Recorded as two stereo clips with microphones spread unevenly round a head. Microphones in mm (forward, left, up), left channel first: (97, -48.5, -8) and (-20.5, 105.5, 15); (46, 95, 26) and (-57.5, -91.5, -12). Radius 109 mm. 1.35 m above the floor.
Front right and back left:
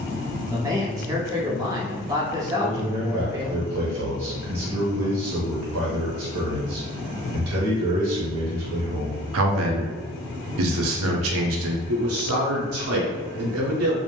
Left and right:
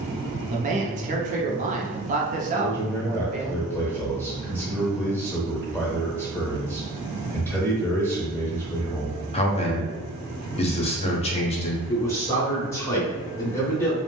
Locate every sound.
0.5 s a man speaking: 155° right, 0.6 m
2.6 s a man speaking: 145° left, 0.8 m
9.3 s a man speaking: 125° left, 0.6 m
11.9 s a man speaking: 140° left, 0.7 m